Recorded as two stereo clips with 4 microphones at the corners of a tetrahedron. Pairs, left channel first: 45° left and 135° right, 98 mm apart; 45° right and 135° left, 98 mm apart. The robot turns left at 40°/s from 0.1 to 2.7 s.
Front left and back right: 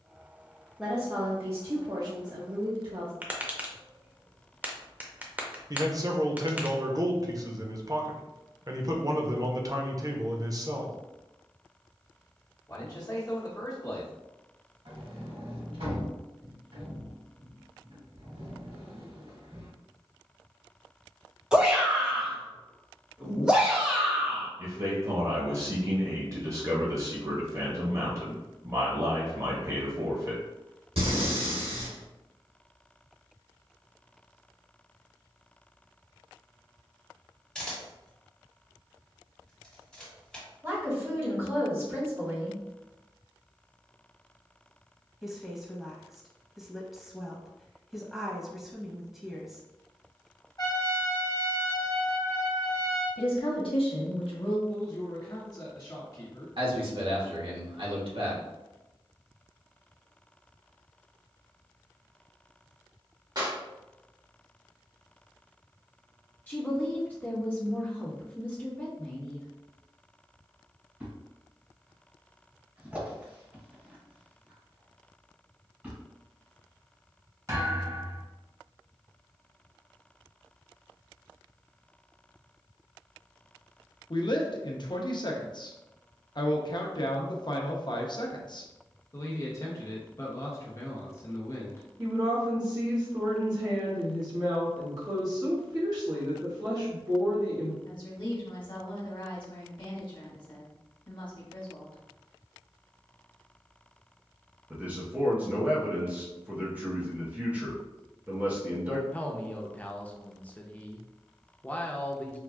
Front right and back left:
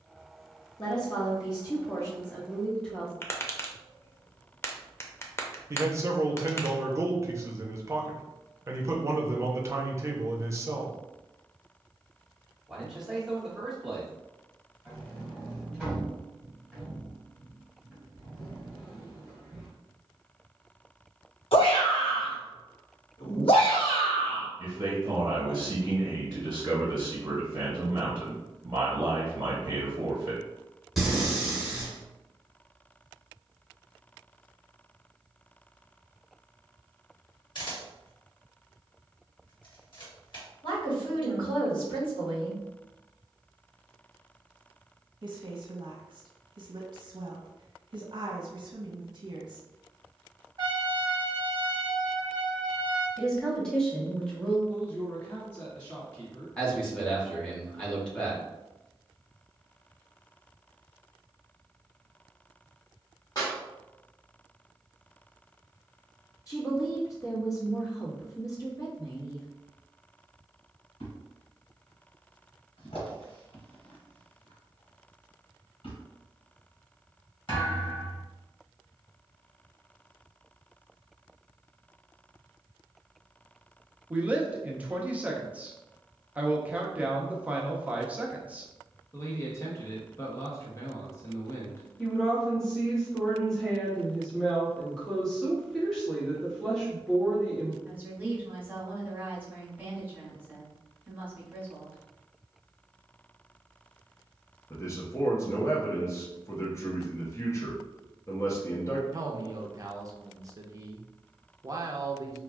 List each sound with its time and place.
0.8 s a woman speaking: 50° right, 0.6 m; by 3.1 s 125° right, 0.6 m
3.2 s tapping: 80° right, 0.5 m
5.7 s a man speaking: 175° right, 0.6 m
12.7 s a man speaking: 55° left, 1.2 m
14.8 s a sliding door: 135° right, 1.9 m
21.5 s a shout: 55° right, 1.4 m
24.6 s a man speaking: 170° right, 0.8 m
31.0 s breathing: 135° right, 1.3 m
37.5 s a camera shutter: 35° right, 1.5 m
40.6 s a woman speaking: 75° right, 1.6 m
45.2 s a woman speaking: 135° left, 0.8 m
50.6 s a trumpet: 95° left, 0.8 m
53.2 s a woman speaking: 35° left, 1.2 m
54.7 s a man speaking: 25° left, 1.5 m
56.6 s a man speaking: 125° right, 1.3 m
63.4 s a clap: 95° right, 2.0 m
66.5 s a woman speaking: 15° right, 1.1 m
71.0 s a thud: 60° right, 1.5 m
77.5 s a thud: 80° right, 1.8 m
84.1 s a woman speaking: 65° left, 0.6 m
89.1 s a man speaking: straight ahead, 0.7 m
92.0 s a woman speaking: 125° right, 1.1 m
97.8 s a woman speaking: 70° left, 1.2 m
104.7 s a man speaking: 70° right, 0.8 m
109.1 s a man speaking: 110° left, 0.5 m